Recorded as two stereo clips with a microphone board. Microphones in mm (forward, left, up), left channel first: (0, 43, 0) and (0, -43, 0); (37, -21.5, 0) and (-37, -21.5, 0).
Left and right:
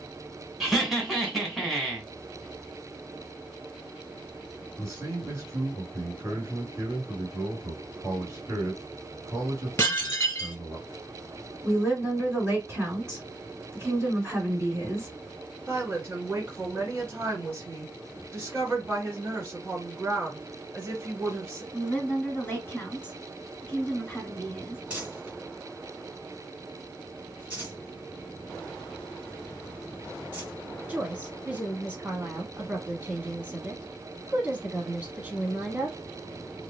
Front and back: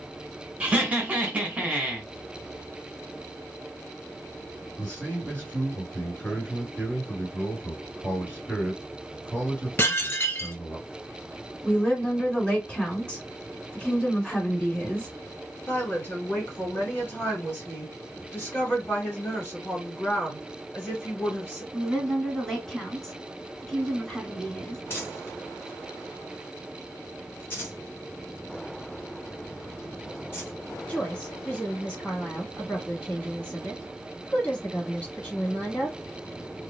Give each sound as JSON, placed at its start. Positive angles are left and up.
{"t": 0.6, "sound": "laughter", "azimuth_deg": 180, "distance_m": 1.3}
{"t": 4.8, "sound": "a man speaking", "azimuth_deg": -55, "distance_m": 1.7}
{"t": 9.8, "sound": "dishes clattering", "azimuth_deg": 45, "distance_m": 1.1}
{"t": 11.6, "sound": "a woman speaking", "azimuth_deg": -60, "distance_m": 1.8}
{"t": 15.7, "sound": "a woman speaking", "azimuth_deg": -40, "distance_m": 1.9}
{"t": 21.7, "sound": "a woman speaking", "azimuth_deg": 70, "distance_m": 1.4}
{"t": 24.9, "sound": "crumpling", "azimuth_deg": -30, "distance_m": 2.0}
{"t": 30.9, "sound": "a woman speaking", "azimuth_deg": -45, "distance_m": 1.1}